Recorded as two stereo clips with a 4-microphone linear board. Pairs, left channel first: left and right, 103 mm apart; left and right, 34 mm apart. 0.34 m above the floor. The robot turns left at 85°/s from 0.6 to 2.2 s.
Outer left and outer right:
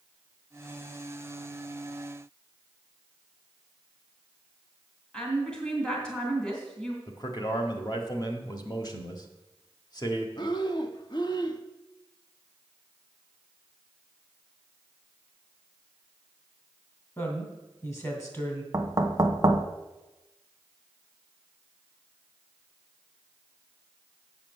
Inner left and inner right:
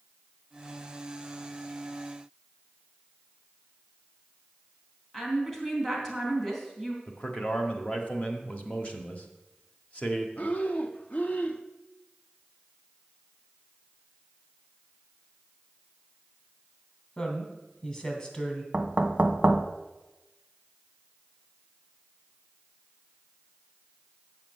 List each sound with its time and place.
5.1 s a woman speaking: 10° left (ahead or behind), 2.5 m
7.1 s a man speaking: 40° left (ahead or behind), 1.3 m
10.4 s breathing: 45° left (ahead or behind), 0.6 m
17.2 s a woman speaking: 25° left (ahead or behind), 1.9 m
18.7 s knocking: 35° right (ahead or behind), 0.8 m